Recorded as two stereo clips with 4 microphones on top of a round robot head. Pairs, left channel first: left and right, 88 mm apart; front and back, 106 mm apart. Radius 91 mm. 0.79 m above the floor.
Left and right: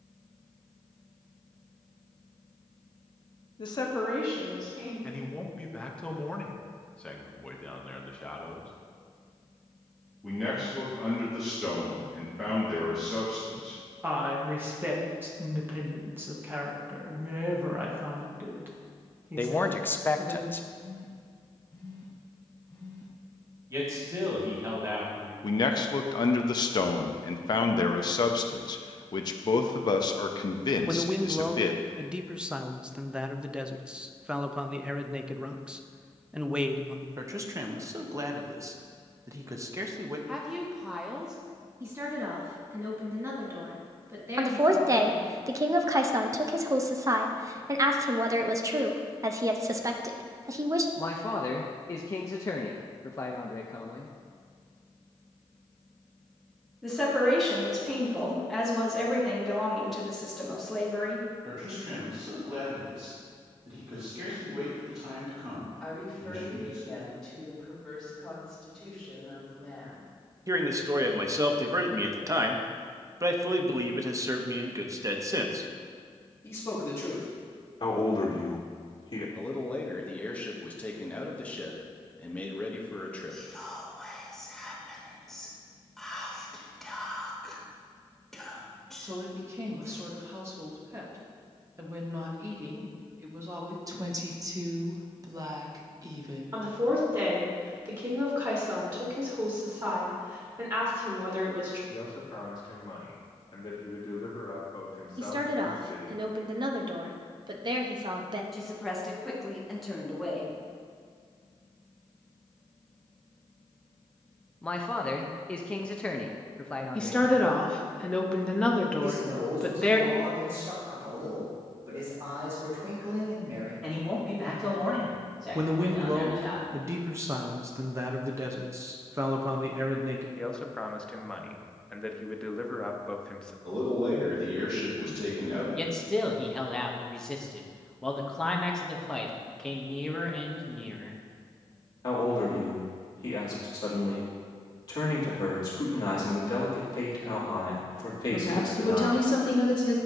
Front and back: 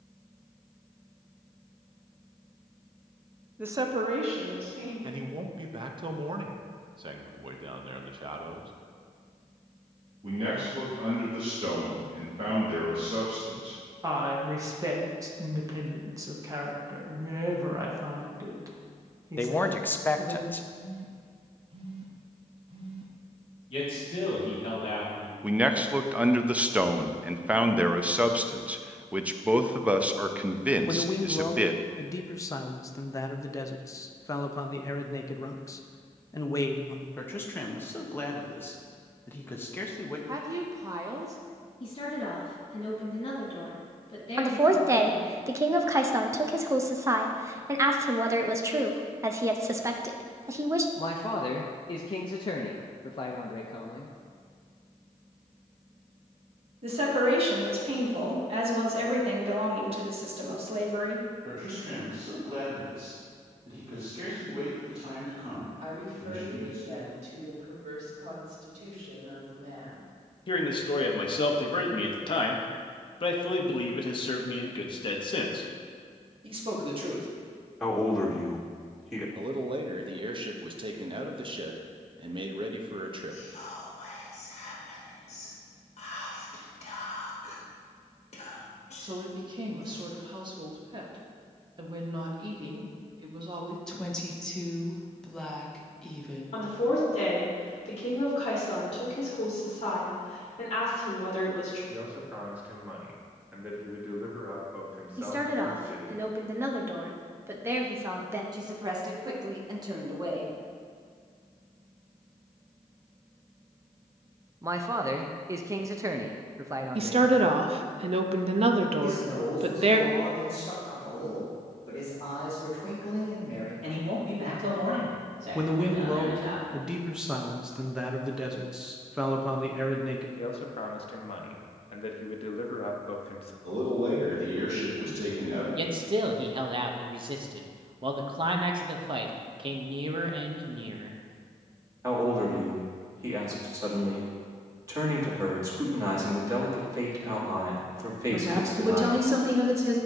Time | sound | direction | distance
3.6 | a woman speaking | 105° left | 0.7 m
5.0 | a man speaking | 165° left | 0.6 m
10.2 | a man speaking | 175° right | 1.5 m
14.0 | a woman speaking | 145° right | 1.0 m
19.4 | a man speaking | 50° left | 0.5 m
20.7 | a phone buzzing | 145° left | 0.8 m
23.7 | a man speaking | 35° right | 1.7 m
25.4 | a man speaking | 105° left | 0.5 m
30.9 | a man speaking | 20° right | 0.5 m
37.2 | a man speaking | 60° right | 0.8 m
40.3 | a woman speaking | 170° right | 0.5 m
41.8 | a woman speaking | 35° right | 1.9 m
44.4 | a woman speaking | 125° right | 0.5 m
51.0 | a man speaking | 40° left | 0.6 m
56.8 | a woman speaking | straight behind | 1.5 m
61.4 | a man speaking | 130° right | 2.5 m
65.8 | a woman speaking | 175° left | 2.5 m
70.5 | a man speaking | 40° right | 0.8 m
76.4 | a man speaking | 150° left | 1.4 m
77.8 | a man speaking | 90° left | 1.9 m
79.3 | a man speaking | 160° left | 0.7 m
83.3 | whispering | straight ahead | 1.1 m
89.0 | a woman speaking | 145° right | 1.1 m
93.9 | a woman speaking | 80° right | 1.1 m
96.5 | a woman speaking | 45° right | 1.5 m
101.9 | a man speaking | 110° left | 1.8 m
105.2 | a woman speaking | 115° right | 0.7 m
108.5 | a woman speaking | straight behind | 1.0 m
114.6 | a man speaking | 155° left | 0.5 m
117.0 | a woman speaking | 170° left | 0.6 m
119.0 | a man speaking | 60° right | 2 m
123.8 | a man speaking | 175° right | 2.5 m
125.5 | a man speaking | 100° right | 0.6 m
130.4 | a man speaking | 10° left | 0.8 m
133.6 | a man speaking | 150° right | 2.5 m
135.8 | a man speaking | 170° left | 0.7 m
142.0 | a man speaking | 125° left | 2 m
148.3 | a woman speaking | 120° left | 1.4 m